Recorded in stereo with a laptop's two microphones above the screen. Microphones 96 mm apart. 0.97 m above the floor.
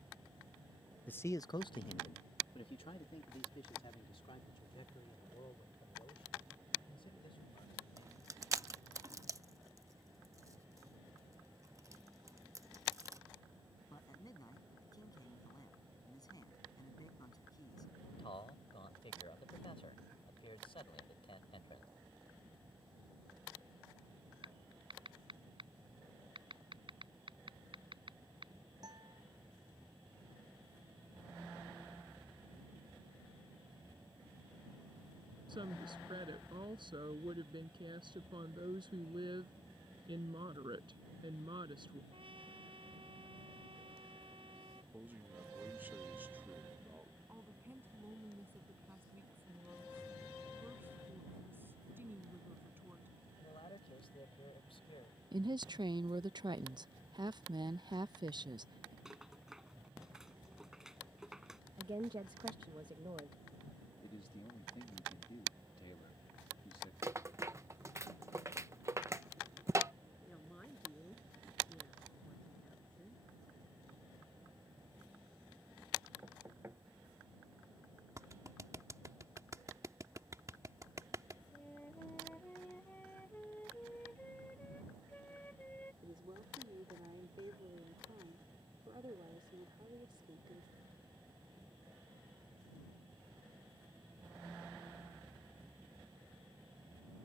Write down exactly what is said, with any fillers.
The sea is close to him. But if you try to think of these fish as having described the trajectory of the world of the ocean, consider this one. But at midnight, King came with a lamp in his hand and a big bunch of keys. The tall, gaunt figure of the professor appeared suddenly at the tent entrance. Some discredit also would have been cast upon those who live in moderate and modest ways. Supposing that what you say is true about all the pent loneliness of the past weeks and months, burst forth in a stinging river of retort. In the latter case, they appear obscure. In his train were the Tritons, half men, half fishes. Again, Jed's question was ignored. It is the only thing you can do, Taylor, he said. You don't mind, do you? Yeah, what can happen? It is well for you that I am favorably inclined, for otherwise you would hardly escape into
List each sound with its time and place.
1.1 s a man speaking: 15° left (ahead or behind); by 8.2 s 65° left (ahead or behind)
8.0 s chewing: 35° right (ahead or behind)
13.9 s a man speaking: 40° left (ahead or behind)
18.1 s a man speaking: 70° left (ahead or behind)
24.4 s typing on a keyboard: 60° right (ahead or behind)
28.8 s a guitar: 45° right (ahead or behind)
35.5 s a woman speaking: 55° right (ahead or behind)
42.1 s a trumpet: 65° right (ahead or behind)
44.9 s a man speaking: 20° right (ahead or behind)
47.3 s a woman speaking: 20° right (ahead or behind)
53.4 s a man speaking: 70° left (ahead or behind)
55.3 s a woman speaking: 50° right (ahead or behind)
59.0 s a rattle: 5° right (ahead or behind)
61.8 s a woman speaking: 50° right (ahead or behind)
64.0 s a man speaking: 60° left (ahead or behind)
67.0 s a rattle: 30° right (ahead or behind)
70.2 s a woman speaking: 10° left (ahead or behind)
76.2 s knocking: 25° right (ahead or behind)
78.2 s a clap: 35° right (ahead or behind)
81.5 s a flute: 20° left (ahead or behind)
86.0 s a woman speaking: 55° right (ahead or behind)